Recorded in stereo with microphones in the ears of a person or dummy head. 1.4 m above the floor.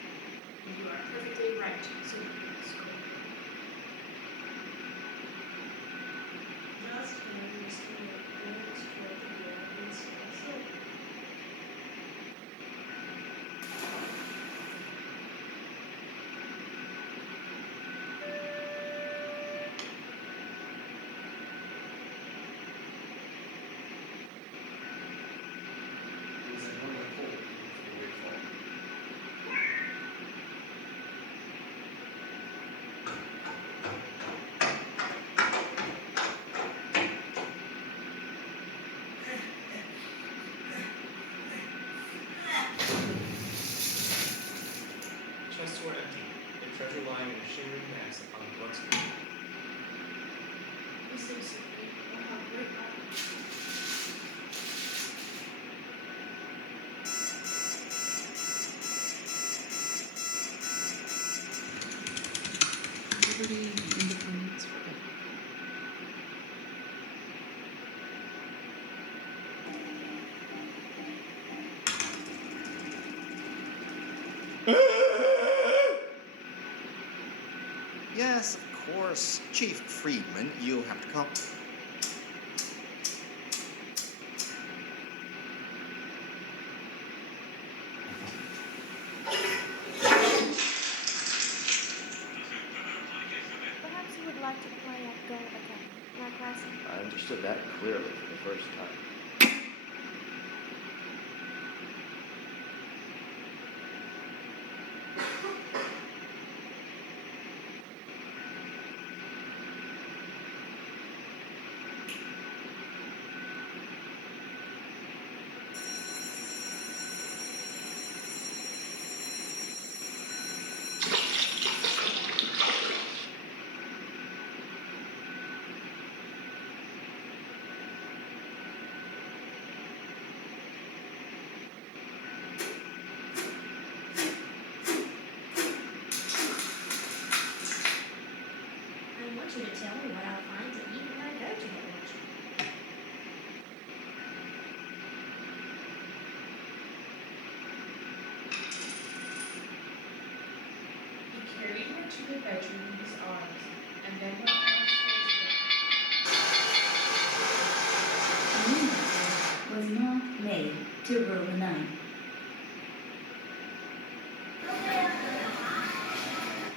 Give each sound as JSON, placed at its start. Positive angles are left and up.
{"t": 0.6, "sound": "a woman speaking", "side_deg": 80, "distance_m": 2.0}
{"t": 6.7, "sound": "a woman speaking", "side_deg": -70, "distance_m": 3.0}
{"t": 13.6, "sound": "a splash", "side_deg": 25, "distance_m": 1.2}
{"t": 18.2, "sound": "a flute", "side_deg": 15, "distance_m": 1.4}
{"t": 19.8, "sound": "tapping", "side_deg": -70, "distance_m": 1.7}
{"t": 26.4, "sound": "a man speaking", "side_deg": -30, "distance_m": 2.5}
{"t": 29.4, "sound": "a cat meowing", "side_deg": 60, "distance_m": 4.5}
{"t": 33.1, "sound": "running footsteps", "side_deg": 55, "distance_m": 5.0}
{"t": 39.2, "sound": "crying", "side_deg": -55, "distance_m": 5.0}
{"t": 42.7, "sound": "an explosion", "side_deg": -30, "distance_m": 2.0}
{"t": 45.4, "sound": "a man speaking", "side_deg": -25, "distance_m": 2.0}
{"t": 48.9, "sound": "tapping", "side_deg": 65, "distance_m": 1.7}
{"t": 51.1, "sound": "a woman speaking", "side_deg": -45, "distance_m": 3.0}
{"t": 53.1, "sound": "crumpling", "side_deg": -25, "distance_m": 3.0}
{"t": 57.0, "sound": "an alarm clock", "side_deg": 75, "distance_m": 3.0}
{"t": 61.7, "sound": "typing on a keyboard", "side_deg": 30, "distance_m": 0.7}
{"t": 63.3, "sound": "a woman speaking", "side_deg": -40, "distance_m": 0.7}
{"t": 69.7, "sound": "typing on a keyboard", "side_deg": 60, "distance_m": 1.9}
{"t": 74.7, "sound": "a scream", "side_deg": -30, "distance_m": 0.6}
{"t": 78.1, "sound": "a man speaking", "side_deg": 80, "distance_m": 0.5}
{"t": 81.3, "sound": "ticking", "side_deg": 70, "distance_m": 1.9}
{"t": 88.1, "sound": "a toilet flushing", "side_deg": -5, "distance_m": 4.5}
{"t": 90.5, "sound": "crumpling", "side_deg": -80, "distance_m": 2.5}
{"t": 92.3, "sound": "whispering", "side_deg": 50, "distance_m": 1.9}
{"t": 93.8, "sound": "a woman speaking", "side_deg": 20, "distance_m": 0.6}
{"t": 96.8, "sound": "a man speaking", "side_deg": 20, "distance_m": 0.6}
{"t": 99.4, "sound": "hammering", "side_deg": -35, "distance_m": 0.5}
{"t": 105.2, "sound": "a cough", "side_deg": -60, "distance_m": 0.9}
{"t": 112.1, "sound": "a finger snap", "side_deg": -45, "distance_m": 4.5}
{"t": 115.7, "sound": "a bell", "side_deg": 30, "distance_m": 3.0}
{"t": 121.0, "sound": "a splash", "side_deg": -55, "distance_m": 1.0}
{"t": 132.6, "sound": "a whoosh", "side_deg": 75, "distance_m": 3.5}
{"t": 136.1, "sound": "frying", "side_deg": 15, "distance_m": 3.0}
{"t": 139.1, "sound": "a woman speaking", "side_deg": -5, "distance_m": 4.5}
{"t": 142.6, "sound": "tapping", "side_deg": 30, "distance_m": 1.1}
{"t": 148.5, "sound": "a dropped coin", "side_deg": 60, "distance_m": 3.5}
{"t": 151.3, "sound": "a woman speaking", "side_deg": -45, "distance_m": 3.5}
{"t": 154.5, "sound": "a bell", "side_deg": 0, "distance_m": 4.5}
{"t": 156.2, "sound": "crushing", "side_deg": 80, "distance_m": 3.0}
{"t": 158.5, "sound": "a woman speaking", "side_deg": 10, "distance_m": 4.0}
{"t": 164.6, "sound": "a sneeze", "side_deg": 0, "distance_m": 3.5}